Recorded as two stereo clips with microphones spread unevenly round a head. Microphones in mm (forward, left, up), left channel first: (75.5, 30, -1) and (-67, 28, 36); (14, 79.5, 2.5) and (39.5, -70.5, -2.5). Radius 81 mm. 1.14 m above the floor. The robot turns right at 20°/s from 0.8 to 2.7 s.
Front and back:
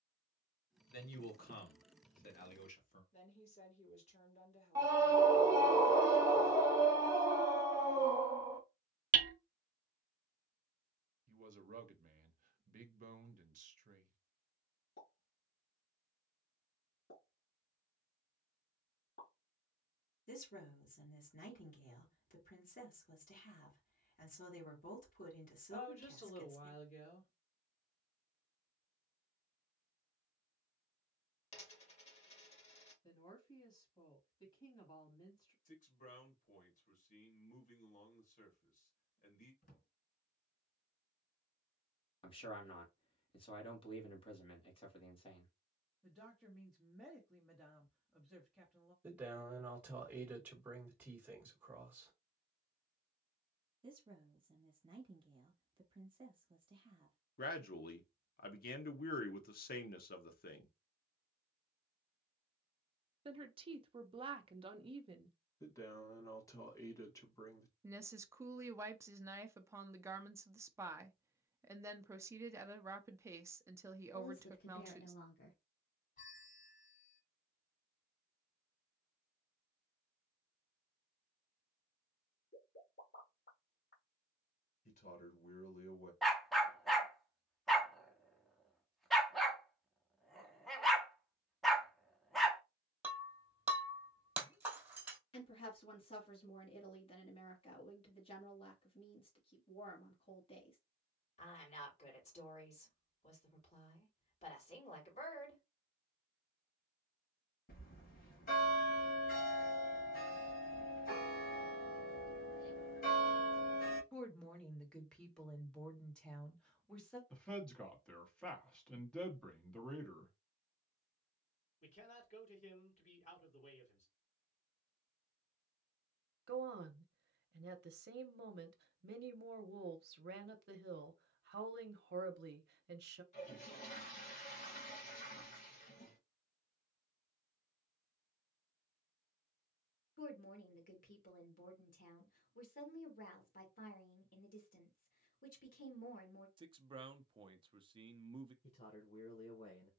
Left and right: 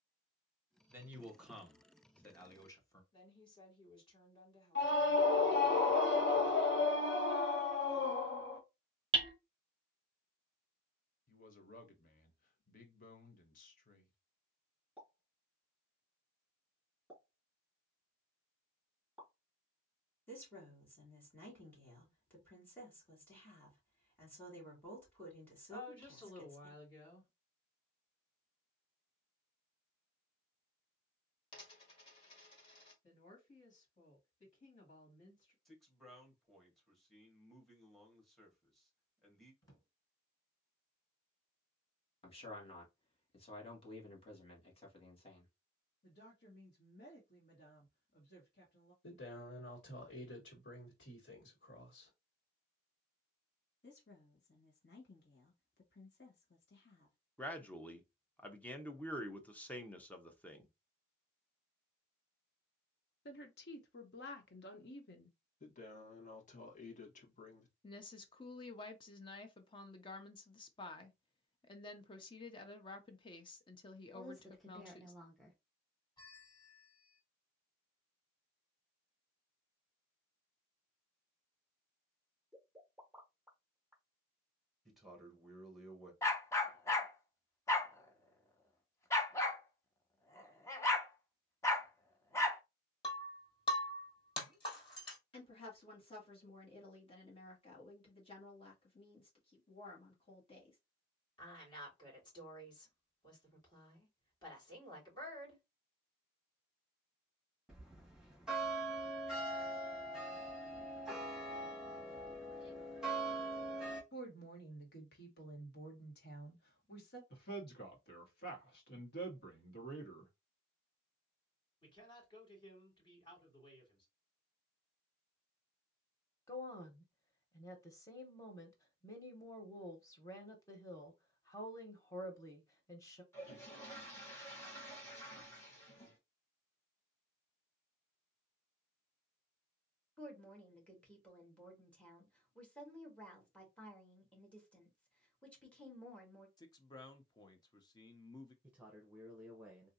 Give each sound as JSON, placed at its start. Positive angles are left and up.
{"t": 0.9, "sound": "a man speaking", "azimuth_deg": -5, "distance_m": 1.3}
{"t": 3.1, "sound": "a woman speaking", "azimuth_deg": 40, "distance_m": 3.0}
{"t": 4.8, "sound": "a scream", "azimuth_deg": 105, "distance_m": 1.4}
{"t": 9.1, "sound": "hammering", "azimuth_deg": -135, "distance_m": 0.6}
{"t": 11.3, "sound": "a man speaking", "azimuth_deg": 145, "distance_m": 0.8}
{"t": 15.0, "sound": "a pop", "azimuth_deg": 0, "distance_m": 2.5}
{"t": 20.3, "sound": "a woman speaking", "azimuth_deg": 25, "distance_m": 2.5}
{"t": 25.7, "sound": "a woman speaking", "azimuth_deg": 40, "distance_m": 3.0}
{"t": 31.5, "sound": "a dropped coin", "azimuth_deg": 50, "distance_m": 1.7}
{"t": 33.0, "sound": "a woman speaking", "azimuth_deg": 55, "distance_m": 2.0}
{"t": 35.6, "sound": "a man speaking", "azimuth_deg": 10, "distance_m": 2.0}
{"t": 39.6, "sound": "a drawer", "azimuth_deg": 35, "distance_m": 3.0}
{"t": 42.2, "sound": "a man speaking", "azimuth_deg": 50, "distance_m": 1.7}
{"t": 46.0, "sound": "a woman speaking", "azimuth_deg": 85, "distance_m": 1.5}
{"t": 49.0, "sound": "a man speaking", "azimuth_deg": 100, "distance_m": 1.6}
{"t": 53.8, "sound": "a woman speaking", "azimuth_deg": 120, "distance_m": 1.4}
{"t": 57.4, "sound": "a man speaking", "azimuth_deg": 20, "distance_m": 0.7}
{"t": 63.2, "sound": "a woman speaking", "azimuth_deg": 125, "distance_m": 0.8}
{"t": 65.6, "sound": "a man speaking", "azimuth_deg": 65, "distance_m": 1.3}
{"t": 67.8, "sound": "a woman speaking", "azimuth_deg": 100, "distance_m": 0.6}
{"t": 74.1, "sound": "a woman speaking", "azimuth_deg": 10, "distance_m": 0.9}
{"t": 76.2, "sound": "a bell", "azimuth_deg": 40, "distance_m": 2.0}
{"t": 82.5, "sound": "a pop", "azimuth_deg": 5, "distance_m": 1.1}
{"t": 84.8, "sound": "a man speaking", "azimuth_deg": 10, "distance_m": 1.5}
{"t": 86.2, "sound": "a dog barking", "azimuth_deg": 130, "distance_m": 0.6}
{"t": 93.0, "sound": "breaking glass", "azimuth_deg": 135, "distance_m": 1.4}
{"t": 95.3, "sound": "a woman speaking", "azimuth_deg": 45, "distance_m": 1.8}
{"t": 101.4, "sound": "a woman speaking", "azimuth_deg": 40, "distance_m": 3.0}
{"t": 107.7, "sound": "a bell", "azimuth_deg": 5, "distance_m": 2.0}
{"t": 114.1, "sound": "a woman speaking", "azimuth_deg": 85, "distance_m": 1.6}
{"t": 117.3, "sound": "a man speaking", "azimuth_deg": 85, "distance_m": 1.4}
{"t": 121.8, "sound": "a man speaking", "azimuth_deg": 40, "distance_m": 3.0}
{"t": 126.5, "sound": "a woman speaking", "azimuth_deg": 170, "distance_m": 0.8}
{"t": 133.3, "sound": "a toilet flushing", "azimuth_deg": 25, "distance_m": 2.0}
{"t": 140.2, "sound": "a woman speaking", "azimuth_deg": 20, "distance_m": 1.7}
{"t": 146.6, "sound": "a man speaking", "azimuth_deg": 135, "distance_m": 0.6}
{"t": 148.6, "sound": "a man speaking", "azimuth_deg": -5, "distance_m": 0.9}